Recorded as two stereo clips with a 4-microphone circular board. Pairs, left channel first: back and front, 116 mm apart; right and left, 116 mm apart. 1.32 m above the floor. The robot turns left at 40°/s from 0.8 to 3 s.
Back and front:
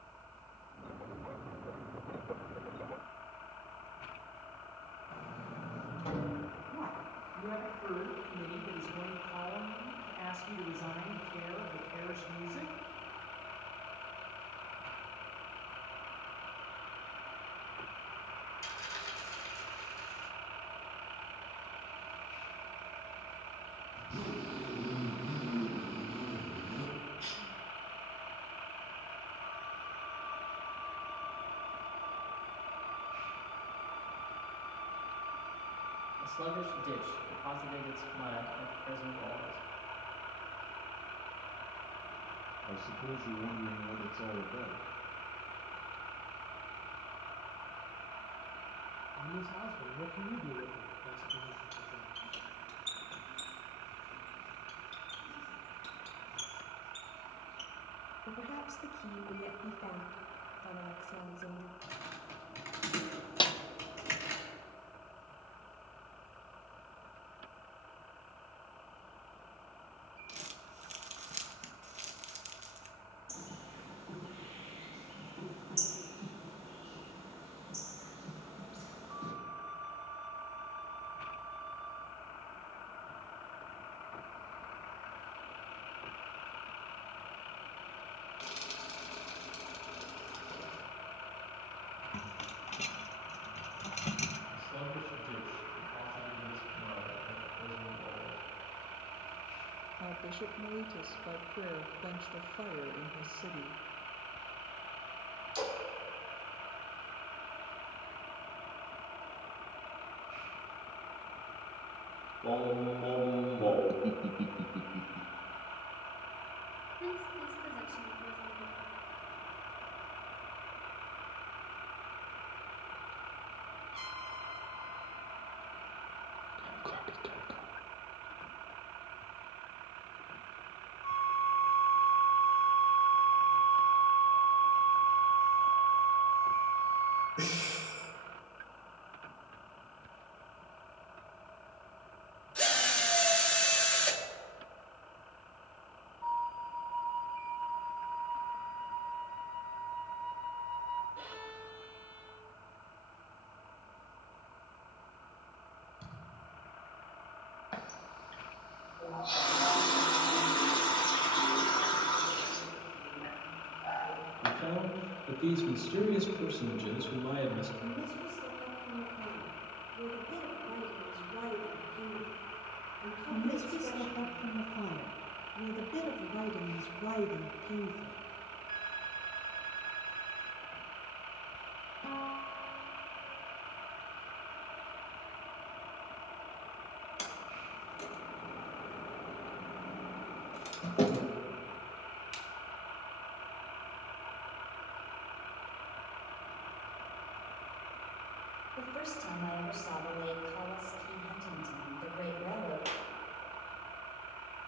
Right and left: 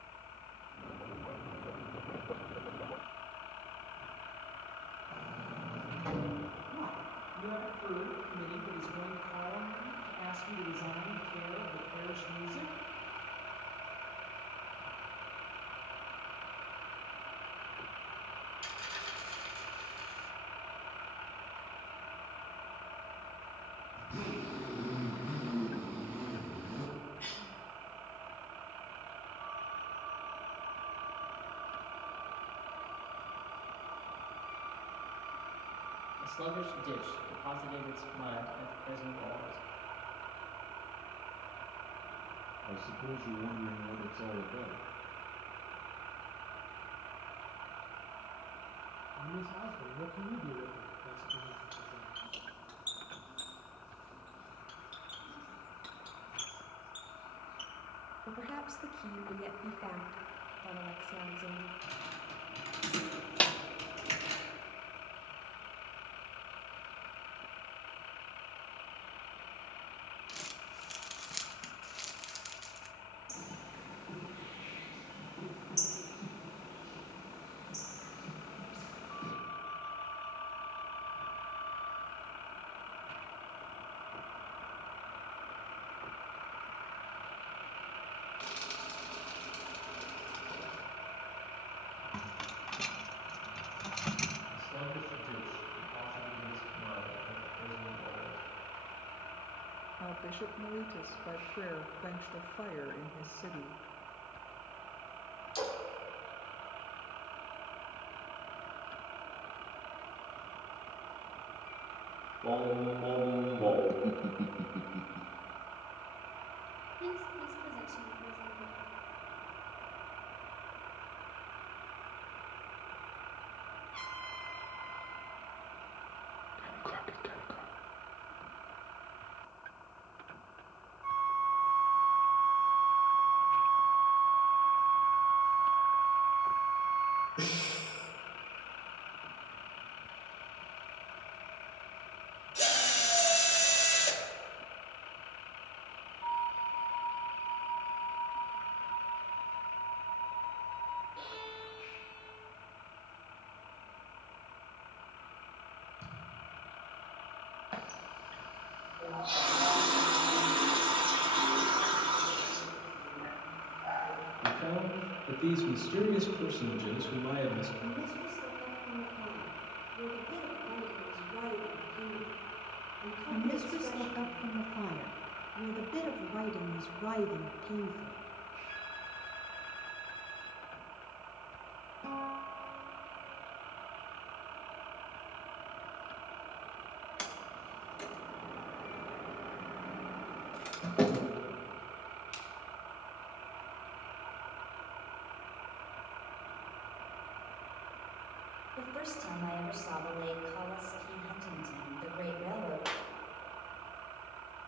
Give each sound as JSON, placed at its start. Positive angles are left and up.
{"t": 5.1, "sound": "a sliding door", "azimuth_deg": 155, "distance_m": 4.0}
{"t": 6.7, "sound": "a woman speaking", "azimuth_deg": 65, "distance_m": 3.5}
{"t": 18.6, "sound": "a dropped coin", "azimuth_deg": 120, "distance_m": 1.9}
{"t": 23.9, "sound": "a zipper", "azimuth_deg": 20, "distance_m": 3.0}
{"t": 27.2, "sound": "a cough", "azimuth_deg": -15, "distance_m": 2.5}
{"t": 29.4, "sound": "a flute", "azimuth_deg": -35, "distance_m": 2.5}
{"t": 36.2, "sound": "a man speaking", "azimuth_deg": 60, "distance_m": 2.0}
{"t": 42.6, "sound": "a man speaking", "azimuth_deg": 120, "distance_m": 0.7}
{"t": 49.2, "sound": "a man speaking", "azimuth_deg": 100, "distance_m": 0.8}
{"t": 51.3, "sound": "a squeak", "azimuth_deg": 170, "distance_m": 3.5}
{"t": 58.3, "sound": "a woman speaking", "azimuth_deg": 175, "distance_m": 1.2}
{"t": 61.8, "sound": "typing on a keyboard", "azimuth_deg": 65, "distance_m": 2.0}
{"t": 63.4, "sound": "a snare drum", "azimuth_deg": -165, "distance_m": 0.5}
{"t": 70.3, "sound": "crumpling", "azimuth_deg": 0, "distance_m": 0.9}
{"t": 73.3, "sound": "a bird", "azimuth_deg": -30, "distance_m": 1.9}
{"t": 79.1, "sound": "a flute", "azimuth_deg": -45, "distance_m": 0.8}
{"t": 88.4, "sound": "frying", "azimuth_deg": -170, "distance_m": 2.0}
{"t": 92.1, "sound": "a rattle", "azimuth_deg": -175, "distance_m": 0.6}
{"t": 94.5, "sound": "a man speaking", "azimuth_deg": 30, "distance_m": 5.0}
{"t": 100.0, "sound": "a woman speaking", "azimuth_deg": -20, "distance_m": 0.7}
{"t": 105.5, "sound": "a splash", "azimuth_deg": -45, "distance_m": 3.0}
{"t": 112.4, "sound": "singing", "azimuth_deg": 160, "distance_m": 3.0}
{"t": 113.9, "sound": "laughter", "azimuth_deg": 25, "distance_m": 0.7}
{"t": 117.0, "sound": "a woman speaking", "azimuth_deg": 75, "distance_m": 1.8}
{"t": 123.9, "sound": "a trumpet", "azimuth_deg": -15, "distance_m": 2.0}
{"t": 126.6, "sound": "whispering", "azimuth_deg": -20, "distance_m": 0.5}
{"t": 131.0, "sound": "a flute", "azimuth_deg": 170, "distance_m": 1.8}
{"t": 137.4, "sound": "breathing", "azimuth_deg": -55, "distance_m": 1.2}
{"t": 142.6, "sound": "a drill", "azimuth_deg": -100, "distance_m": 1.4}
{"t": 146.2, "sound": "a flute", "azimuth_deg": -95, "distance_m": 1.7}
{"t": 151.2, "sound": "a violin", "azimuth_deg": 70, "distance_m": 0.8}
{"t": 156.0, "sound": "a thud", "azimuth_deg": 30, "distance_m": 2.0}
{"t": 157.7, "sound": "a running tap", "azimuth_deg": 130, "distance_m": 1.2}
{"t": 164.4, "sound": "a man speaking", "azimuth_deg": 35, "distance_m": 2.5}
{"t": 167.8, "sound": "a woman speaking", "azimuth_deg": 25, "distance_m": 3.0}
{"t": 173.3, "sound": "a woman speaking", "azimuth_deg": -170, "distance_m": 0.9}
{"t": 178.7, "sound": "a phone ringing", "azimuth_deg": -55, "distance_m": 1.4}
{"t": 182.0, "sound": "a guitar", "azimuth_deg": 150, "distance_m": 1.8}
{"t": 187.2, "sound": "a sliding door", "azimuth_deg": -170, "distance_m": 1.5}
{"t": 192.3, "sound": "a finger snap", "azimuth_deg": -90, "distance_m": 2.0}
{"t": 198.8, "sound": "a woman speaking", "azimuth_deg": 130, "distance_m": 3.0}
{"t": 202.8, "sound": "a clap", "azimuth_deg": 5, "distance_m": 0.8}